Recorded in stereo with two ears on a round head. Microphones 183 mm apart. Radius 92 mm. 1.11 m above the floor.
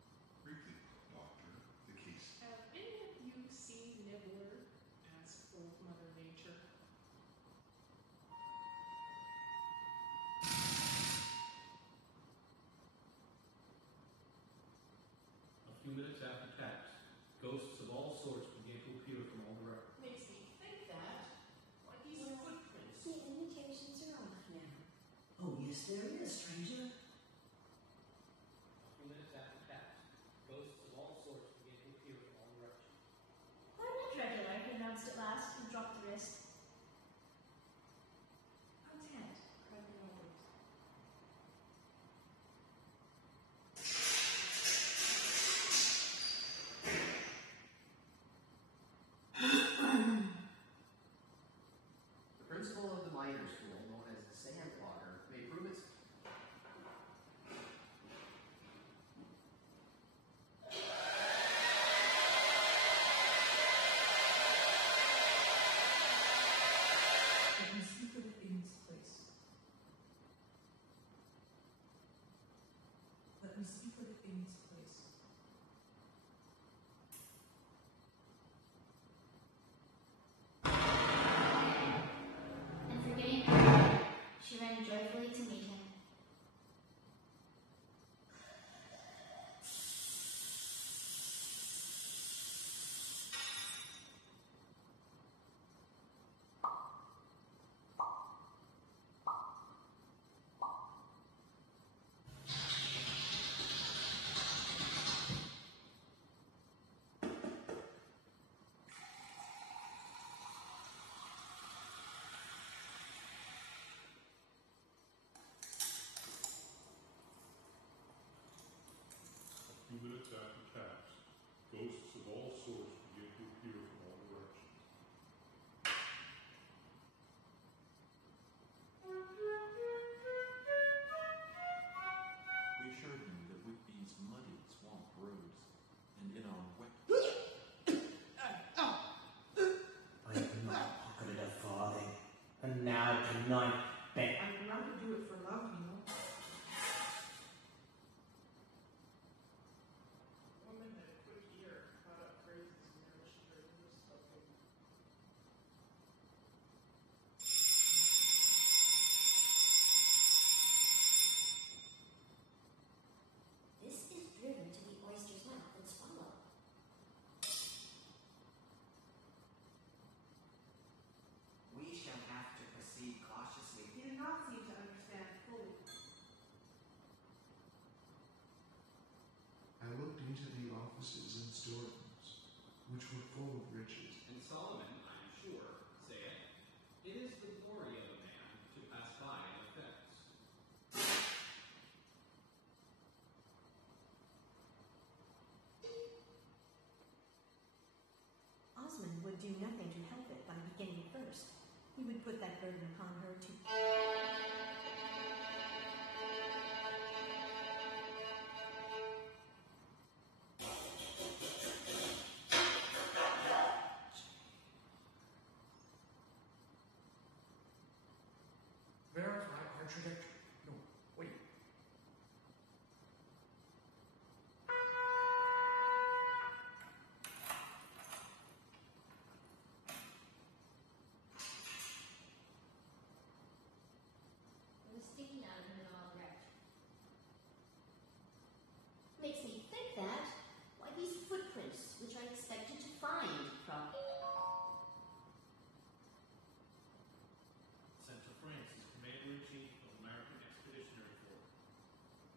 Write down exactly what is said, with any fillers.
Repeat, Doctor, the case. Have any of you seen Nibbler? Asked Old Mother Nature. A few minutes after taps, ghosts of all sorts began to appear from all around. Makes me think that. Like these well, footprints. The indications are off now. Oh, yes, there is, stranger. A few minutes after taps, ghosts of all sorts began to appear from all directions. Well, Treasurer, he announced at last and dropped the wrist. Content, cried the elders. The principal of the minor school, known as the Sandlogger, may prove its Let me speak of it in its place. And forgetting everything, she ran joyfully to meet him. A few minutes after taps, ghosts of all sorts began to appear from all directions. We assured him that Whitby's muddy swamp roads, and in our wet... I have not pocketed a farthing, and now tonight, bet. I'd rather do it for love, you know. This is driven to the oyster's mouth and swallow. We shall have to proceed cautiously. He did not seem to understand fully. I looked into the offices and storerooms, which were full of riches. And Solomon, I am sure, saith, it is the glory of a man to pass by an offense. Osmond would do nothing to help it by beginning first. He would put that burden upon her to... Verify our trajectory. No, wait. It was sticking out of him in all directions. Makes me think that. Why these footprints, which I expected to find from... Sent to France as Commander-in-Chief of American Expeditionary Corps.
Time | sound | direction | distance
0.4 | a man speaking | 30° right (ahead or behind) | 1.6 m
2.4 | a woman speaking | 30° right (ahead or behind) | 0.8 m
8.3 | a flute | 20° right (ahead or behind) | 0.7 m
10.4 | a drill | 40° right (ahead or behind) | 0.6 m
15.7 | a man speaking | 80° left | 1.3 m
20.0 | a woman speaking | 10° right (ahead or behind) | 2 m
22.1 | a woman speaking | 25° right (ahead or behind) | 1.0 m
25.4 | a man speaking | 70° left (ahead or behind) | 1.4 m
28.8 | a man speaking | 5° left (ahead or behind) | 1.8 m
33.8 | a woman speaking | 60° left (ahead or behind) | 1.3 m
38.8 | a woman speaking | 45° left (ahead or behind) | 1.0 m
43.8 | crushing | 35° left (ahead or behind) | 0.9 m
49.3 | throat clearing | 30° left (ahead or behind) | 0.6 m
52.4 | a man speaking | 15° left (ahead or behind) | 1.6 m
55.9 | footsteps | 25° left (ahead or behind) | 1.3 m
60.6 | a hair dryer | 70° left (ahead or behind) | 1.7 m
67.6 | a woman speaking | 80° left | 1.7 m
73.4 | a woman speaking | 80° left | 1.6 m
77.1 | a dropped coin | 20° left (ahead or behind) | 1.8 m
80.6 | a door slam | 80° left | 0.7 m
82.9 | a woman speaking | 10° left (ahead or behind) | 1.9 m
88.3 | a running tap | 65° left (ahead or behind) | 2 m
89.6 | a running tap | 60° left (ahead or behind) | 1.2 m
93.3 | cutlery clinking | 65° left (ahead or behind) | 1.2 m
96.6 | a pop | 45° left (ahead or behind) | 0.6 m
102.3 | typing on a keyboard | 65° left (ahead or behind) | 1.8 m
107.2 | knocking | 35° right (ahead or behind) | 0.8 m
108.9 | a running tap | 30° right (ahead or behind) | 0.6 m
115.3 | chewing | 80° right | 0.8 m
119.7 | a man speaking | 30° right (ahead or behind) | 1.1 m
125.8 | a clap | 75° right (ahead or behind) | 0.8 m
129.0 | a flute | 50° left (ahead or behind) | 2 m
132.8 | a man speaking | 5° right (ahead or behind) | 0.6 m
137.1 | a shout | 60° right (ahead or behind) | 0.6 m
140.2 | a man speaking | 15° right (ahead or behind) | 0.7 m
144.4 | a woman speaking | 5° right (ahead or behind) | 1.6 m
146.1 | dishes clattering | 60° left (ahead or behind) | 0.7 m
150.5 | a woman speaking | 10° left (ahead or behind) | 2 m
157.4 | a fire alarm | centre (ahead or behind) | 1.2 m
163.8 | a woman speaking | 25° right (ahead or behind) | 0.8 m
167.4 | cutlery clinking | 50° left (ahead or behind) | 0.8 m
171.7 | a man speaking | 20° right (ahead or behind) | 1.9 m
173.9 | a woman speaking | 5° left (ahead or behind) | 1.3 m
175.9 | a clink | 30° right (ahead or behind) | 1.1 m
179.8 | a man speaking | 55° right (ahead or behind) | 1.0 m
184.2 | a man speaking | 65° left (ahead or behind) | 1.6 m
190.9 | tearing paper | 15° left (ahead or behind) | 1.0 m
195.8 | a cowbell | 35° left (ahead or behind) | 2 m
198.8 | a woman speaking | 20° right (ahead or behind) | 0.7 m
203.7 | a violin | 30° right (ahead or behind) | 0.6 m
210.6 | chopping | 55° left (ahead or behind) | 1.5 m
214.1 | whispering | 25° right (ahead or behind) | 0.5 m
219.1 | a man speaking | 50° right (ahead or behind) | 0.8 m
224.7 | a trumpet | 50° left (ahead or behind) | 0.5 m
226.8 | keys jangling | 45° right (ahead or behind) | 0.5 m
231.3 | a rattle | 65° left (ahead or behind) | 1.4 m
234.8 | a woman speaking | 45° right (ahead or behind) | 1.0 m
239.2 | a woman speaking | 20° left (ahead or behind) | 0.8 m
243.9 | a ringtone | 35° left (ahead or behind) | 1.2 m
248.0 | a man speaking | 85° left | 1.1 m